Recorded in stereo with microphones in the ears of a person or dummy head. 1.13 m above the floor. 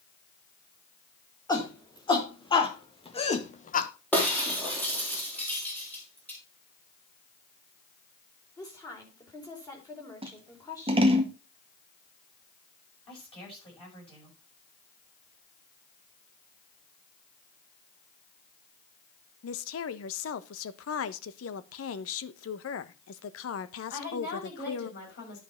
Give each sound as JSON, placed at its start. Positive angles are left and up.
{"t": 1.5, "sound": "a shout", "side_deg": 20, "distance_m": 3.5}
{"t": 4.1, "sound": "breaking glass", "side_deg": 10, "distance_m": 3.0}
{"t": 8.6, "sound": "a woman speaking", "side_deg": 20, "distance_m": 4.5}
{"t": 10.2, "sound": "scissors", "side_deg": -20, "distance_m": 0.8}
{"t": 13.1, "sound": "a woman speaking", "side_deg": 25, "distance_m": 8.0}
{"t": 19.4, "sound": "a woman speaking", "side_deg": 70, "distance_m": 1.0}
{"t": 23.9, "sound": "a woman speaking", "side_deg": 55, "distance_m": 6.0}